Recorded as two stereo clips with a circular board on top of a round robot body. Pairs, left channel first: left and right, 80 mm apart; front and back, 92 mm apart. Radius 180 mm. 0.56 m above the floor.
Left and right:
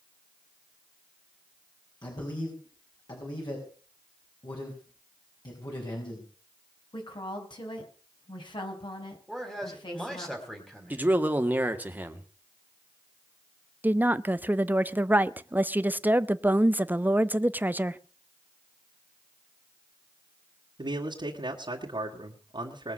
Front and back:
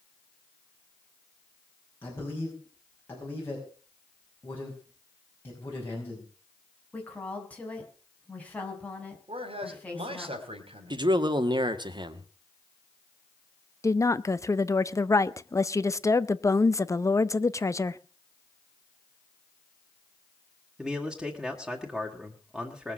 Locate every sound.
2.0 s a man speaking: 65° left, 5 m
6.9 s a woman speaking: 75° left, 5.5 m
9.3 s a man speaking: 175° left, 4.5 m
10.9 s a man speaking: 155° right, 2.0 m
13.8 s a woman speaking: 35° right, 1.0 m
20.8 s a man speaking: 95° right, 2 m